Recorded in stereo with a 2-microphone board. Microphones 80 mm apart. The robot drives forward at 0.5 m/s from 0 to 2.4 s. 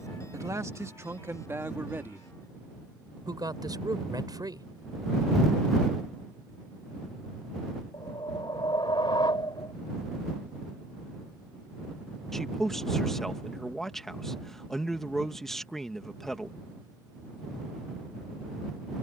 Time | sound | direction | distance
0.3 | a man speaking | 40° right (ahead or behind) | ?
3.3 | a woman speaking | 55° right (ahead or behind) | ?
7.9 | a whoosh | 70° left (ahead or behind) | ?
12.3 | a man speaking | 5° left (ahead or behind) | ?